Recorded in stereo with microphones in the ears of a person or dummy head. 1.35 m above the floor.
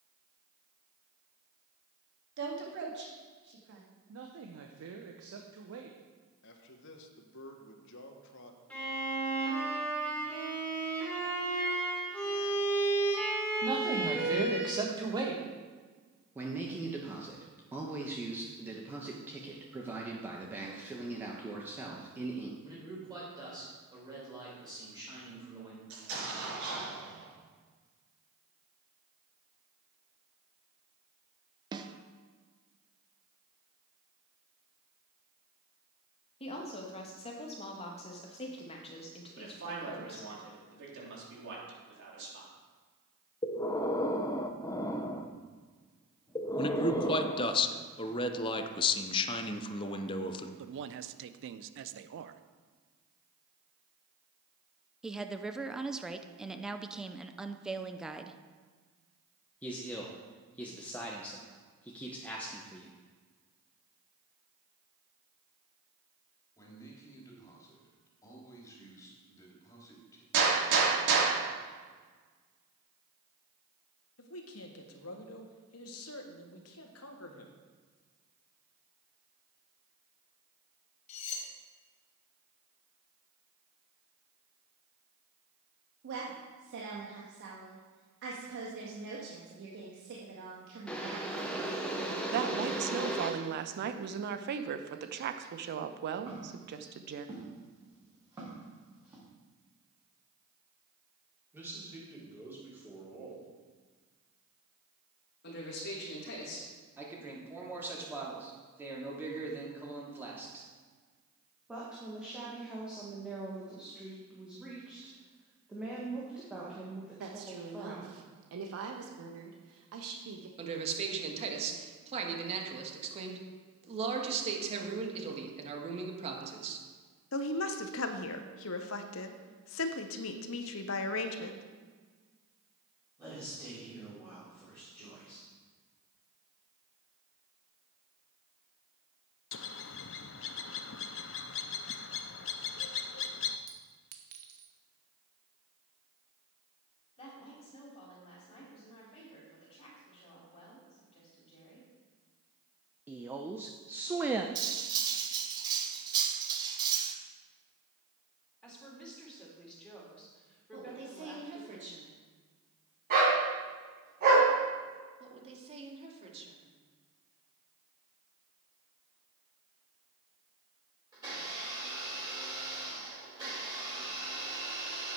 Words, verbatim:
Don't approach, she cried. Nothing, I fear, except to wait. After this, the bird would jog trot. Nothing, I fear, except to wait. When making a deposit, always use the deposit ticket provided by the bank, filling it out yourself in ink. When it grew quite dusk, a red light was seen shining from the window. He also thrust several small boxes of safety matches into the. If fine weather is wanted, the victim must be white without a spot. When it grew quite dusk, a red light was seen shining from the window of the. But one has to take things as they are. He had the river on his right, and it now became an unfailing guide. He is ill. He is beside himself. He keeps asking for you. When making a deposit, always use the deposit ticket. If we can't get to Ruggado, it is certain that we can't conquer him. Well, said Ellen half sourly, I suppose there's no chance of your getting sick of it all and coming back. That white snow falling last night was in our favor, for the tracks will show up well, suggested Jen. Missus Deacon goes before all. When they were spaced and intense, I could drink four more such bottles. They are no bigger than cologne flasks. But when the shabby house on the narrow little street was reached, the man looked about him with a That's true enough. And if I was murdered, I should be. Under Vespasian and Titus, Pliny the naturalist exclaimed, "The large estates have ruined Italy and are ruining the provinces." Though he must have come here, he reflected, simply to meet Dmitri by arrangement. Let us stay here a while first, Joyce. That white snow falling last night was in our favor, for the tracks will show up well, suggested Jerry. Eels swim. As for Mister Sibley's jokes, what would they say in Herefordshire? What would they say in Herefordshire?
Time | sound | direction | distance
2.4 | a woman speaking | 60° right (ahead or behind) | 1.7 m
4.1 | a man speaking | 75° right (ahead or behind) | 0.9 m
6.4 | a man speaking | 65° left (ahead or behind) | 1.4 m
8.7 | a violin | 10° left (ahead or behind) | 2.5 m
13.6 | a man speaking | 20° right (ahead or behind) | 1.6 m
16.4 | a man speaking | 10° right (ahead or behind) | 1.1 m
22.6 | a man speaking | 20° right (ahead or behind) | 4.5 m
25.9 | an explosion | 70° right (ahead or behind) | 5 m
31.7 | a snare drum | 25° right (ahead or behind) | 0.7 m
36.4 | a woman speaking | 35° left (ahead or behind) | 1.5 m
39.4 | a man speaking | 70° right (ahead or behind) | 3.5 m
43.4 | breathing | 20° left (ahead or behind) | 0.6 m
46.6 | a man speaking | 25° left (ahead or behind) | 0.8 m
50.6 | a man speaking | 70° right (ahead or behind) | 0.7 m
55.0 | a woman speaking | 5° right (ahead or behind) | 0.6 m
59.6 | a man speaking | 5° left (ahead or behind) | 1.0 m
66.5 | a man speaking | 20° left (ahead or behind) | 3 m
70.3 | a gunshot | 70° right (ahead or behind) | 2.5 m
74.2 | a man speaking | 75° left (ahead or behind) | 1.3 m
81.1 | cutlery clinking | 40° left (ahead or behind) | 1.4 m
86.0 | a woman speaking | 65° right (ahead or behind) | 1.8 m
90.9 | boiling | 5° left (ahead or behind) | 1.0 m
92.3 | a woman speaking | 50° right (ahead or behind) | 0.7 m
96.3 | footsteps | 35° right (ahead or behind) | 4.5 m
101.5 | a man speaking | 10° right (ahead or behind) | 4 m
105.4 | a man speaking | 60° left (ahead or behind) | 2.5 m
107.0 | a man speaking | 10° right (ahead or behind) | 3 m
111.7 | a woman speaking | centre (ahead or behind) | 1.7 m
117.2 | a woman speaking | 80° right | 1.0 m
120.6 | a man speaking | 35° right (ahead or behind) | 1.8 m
127.3 | a woman speaking | 70° left (ahead or behind) | 0.9 m
133.2 | a man speaking | 10° right (ahead or behind) | 3.5 m
139.5 | a bird | 60° left (ahead or behind) | 0.6 m
143.7 | a clink | 45° right (ahead or behind) | 0.9 m
147.2 | a woman speaking | 35° left (ahead or behind) | 4 m
153.1 | a woman speaking | 10° right (ahead or behind) | 0.6 m
154.6 | cutlery clinking | 25° right (ahead or behind) | 0.9 m
158.6 | a woman speaking | 5° left (ahead or behind) | 3 m
160.7 | a woman speaking | 35° right (ahead or behind) | 2.5 m
163.1 | a dog barking | 45° right (ahead or behind) | 4 m
165.2 | a woman speaking | 35° right (ahead or behind) | 2 m
171.1 | a blender | 20° right (ahead or behind) | 5.5 m